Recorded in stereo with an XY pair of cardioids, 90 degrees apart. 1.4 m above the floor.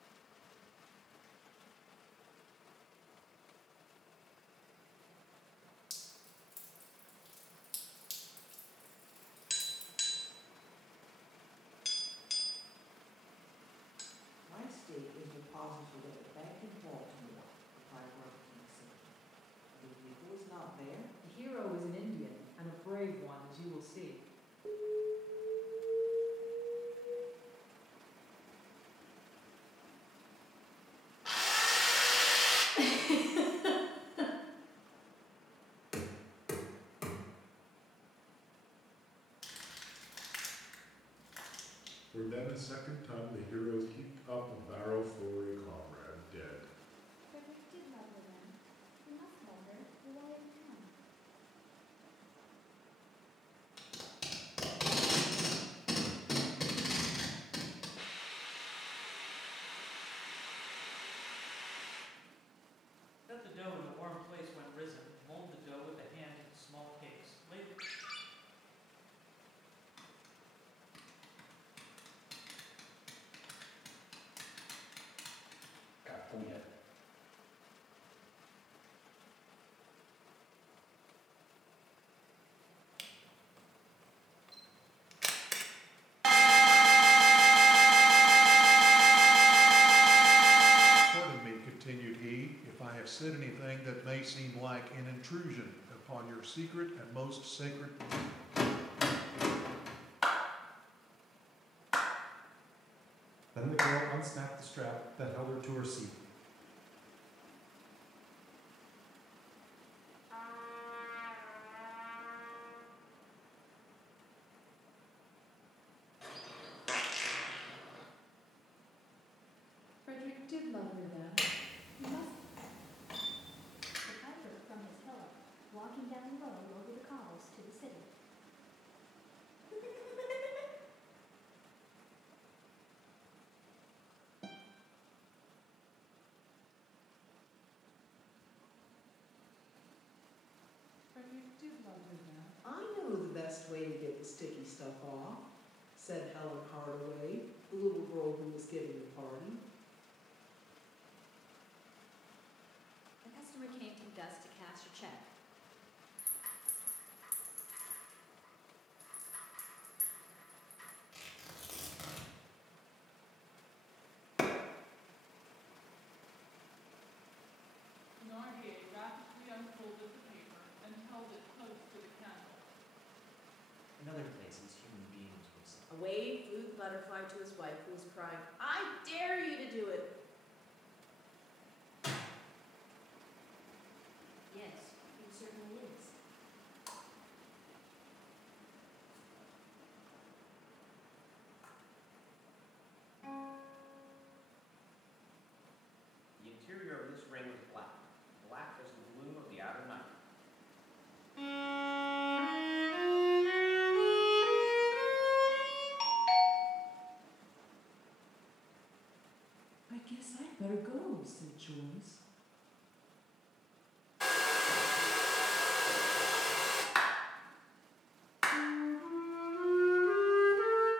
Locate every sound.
5.9 s dripping: 45° left, 1.0 m
9.5 s tapping: 15° left, 0.7 m
14.5 s a woman speaking: 50° left, 0.9 m
21.2 s a woman speaking: 35° left, 1.0 m
24.6 s an alarm: 55° right, 0.6 m
31.2 s a drill: 30° left, 0.7 m
32.8 s a giggle: 60° left, 1.1 m
35.9 s knocking: 45° left, 0.9 m
39.4 s crumpling: 45° left, 1.2 m
42.1 s a man speaking: 20° left, 1.2 m
47.3 s a woman speaking: 65° left, 0.8 m
53.8 s tape being pulled: 35° left, 1.0 m
58.0 s a hiss: 45° left, 0.9 m
63.3 s a man speaking: 30° left, 1.2 m
67.8 s a ringtone: 40° left, 1.1 m
70.0 s tapping: 20° left, 0.9 m
76.0 s a man speaking: 65° left, 0.6 m
83.0 s a camera shutter: 5° right, 0.5 m
86.2 s an alarm: 55° right, 0.6 m
91.1 s a man speaking: 10° right, 0.6 m
98.0 s a rattle: 45° left, 0.5 m
100.2 s a clap: 25° left, 1.3 m
103.5 s a man speaking: 60° right, 0.6 m
110.3 s a trumpet: 35° left, 0.9 m
116.2 s a bird: 20° left, 0.7 m
120.1 s a woman speaking: 70° left, 1.0 m
121.4 s a camera shutter: 45° left, 1.1 m
124.1 s a woman speaking: 30° left, 1.2 m
129.7 s laughter: 50° left, 1.1 m
134.4 s a guitar: 20° right, 0.5 m
141.2 s a woman speaking: 15° left, 0.9 m
142.6 s a woman speaking: 55° left, 1.0 m
153.2 s a woman speaking: 30° left, 0.7 m
156.2 s a rattle: 20° left, 1.0 m
161.1 s tearing paper: 25° left, 0.9 m
164.4 s a clap: 45° left, 0.6 m
168.2 s a woman speaking: 60° left, 0.9 m
174.0 s a man speaking: 30° left, 1.0 m
175.9 s a woman speaking: 40° left, 0.8 m
182.0 s a door slam: 70° left, 1.0 m
184.5 s a woman speaking: 55° left, 1.1 m
186.9 s a splash: 45° left, 0.7 m
193.2 s a guitar: 25° left, 1.2 m
196.4 s a man speaking: 35° left, 1.2 m
201.4 s a violin: 15° left, 0.9 m
206.0 s a doorbell: 65° left, 0.8 m
209.9 s a woman speaking: 20° left, 1.3 m
214.2 s a hair dryer: 25° left, 0.5 m
216.9 s a clap: 20° left, 1.1 m
218.5 s a flute: 10° left, 0.9 m